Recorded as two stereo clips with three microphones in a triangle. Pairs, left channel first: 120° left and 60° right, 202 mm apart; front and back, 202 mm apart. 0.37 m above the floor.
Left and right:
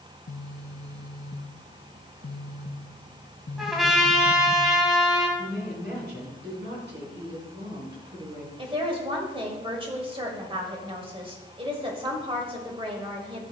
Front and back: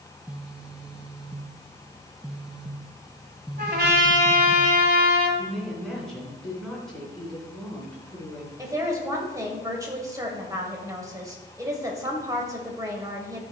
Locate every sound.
0.3 s a phone buzzing: 95° left, 0.7 m
3.6 s a trumpet: 150° right, 1.5 m
5.4 s a woman speaking: 85° right, 3.5 m
8.6 s a woman speaking: 115° right, 1.6 m